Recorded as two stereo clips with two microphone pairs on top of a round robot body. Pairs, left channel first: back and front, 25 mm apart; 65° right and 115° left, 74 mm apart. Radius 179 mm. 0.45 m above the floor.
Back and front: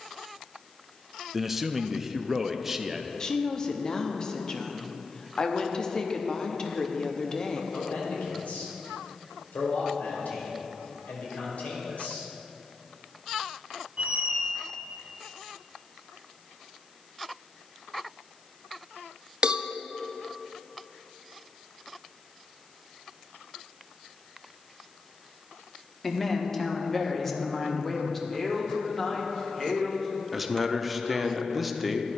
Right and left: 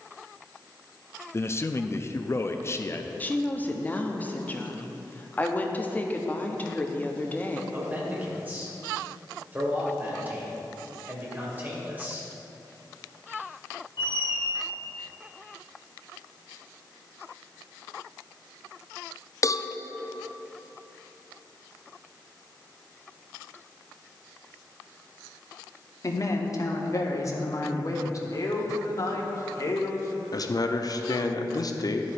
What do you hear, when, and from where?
1.3 s a man speaking: 50° right, 0.7 m
3.2 s a woman speaking: 130° right, 1.2 m
7.7 s a man speaking: straight behind, 3 m
14.0 s a squeak: 40° right, 1.2 m
19.4 s a cowbell: 25° right, 0.6 m
26.0 s a man speaking: 105° right, 1.6 m
28.3 s a man speaking: 110° right, 1.9 m
30.3 s a man speaking: 80° right, 1.0 m